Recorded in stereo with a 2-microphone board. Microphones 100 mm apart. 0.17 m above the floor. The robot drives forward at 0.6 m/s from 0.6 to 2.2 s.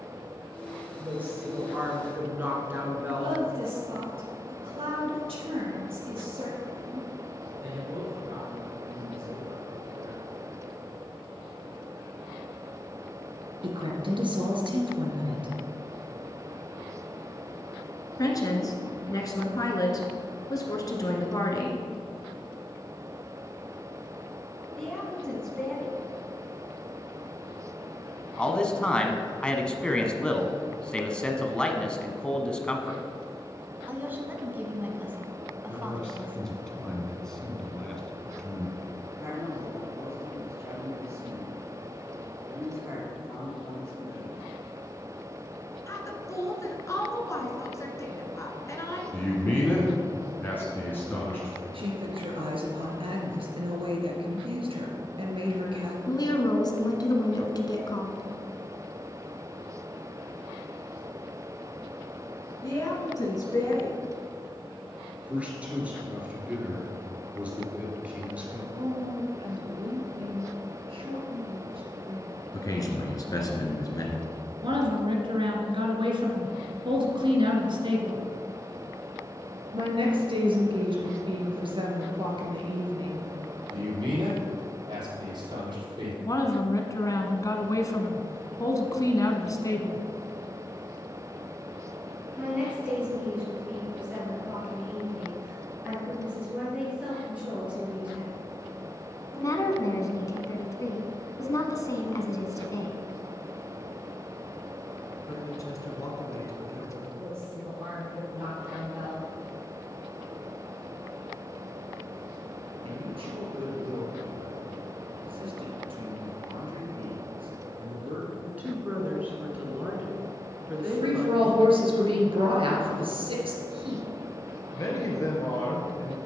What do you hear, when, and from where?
1.0 s a woman speaking: 15° right (ahead or behind), 3 m; by 3.4 s 20° right (ahead or behind), 2.5 m
3.1 s a woman speaking: 70° right (ahead or behind), 4.5 m
7.6 s a man speaking: 30° right (ahead or behind), 3.5 m
13.6 s a woman speaking: 55° right (ahead or behind), 2 m
18.2 s a woman speaking: 40° left (ahead or behind), 1.8 m
24.8 s a woman speaking: 5° left (ahead or behind), 1.3 m
28.4 s a man speaking: 10° left (ahead or behind), 1.0 m
33.9 s a woman speaking: 20° right (ahead or behind), 1.3 m
35.7 s a man speaking: 5° left (ahead or behind), 1.8 m
39.1 s a man speaking: 30° right (ahead or behind), 3.5 m
45.9 s a woman speaking: 30° left (ahead or behind), 1.8 m
49.1 s a man speaking: 20° left (ahead or behind), 2.0 m
51.7 s a woman speaking: 65° right (ahead or behind), 2.5 m
56.1 s a woman speaking: 45° left (ahead or behind), 1.6 m
62.6 s a woman speaking: 40° left (ahead or behind), 2.5 m
65.3 s a man speaking: 15° right (ahead or behind), 3 m
68.7 s a woman speaking: 65° right (ahead or behind), 2.5 m
72.5 s a man speaking: 40° left (ahead or behind), 1.9 m
74.6 s a woman speaking: 55° right (ahead or behind), 2 m
79.7 s a woman speaking: 60° right (ahead or behind), 2.5 m
83.7 s a man speaking: 55° right (ahead or behind), 4.5 m
86.2 s a woman speaking: 35° left (ahead or behind), 1.2 m
92.3 s a woman speaking: 15° right (ahead or behind), 4 m
99.3 s a woman speaking: 35° left (ahead or behind), 1.4 m
105.3 s a man speaking: 35° left (ahead or behind), 2 m
107.2 s a woman speaking: 30° right (ahead or behind), 3.5 m
112.8 s a man speaking: 65° right (ahead or behind), 2.5 m
118.4 s a woman speaking: 20° right (ahead or behind), 2.0 m
120.8 s a woman speaking: 65° right (ahead or behind), 2.5 m
124.7 s a man speaking: 35° left (ahead or behind), 2.5 m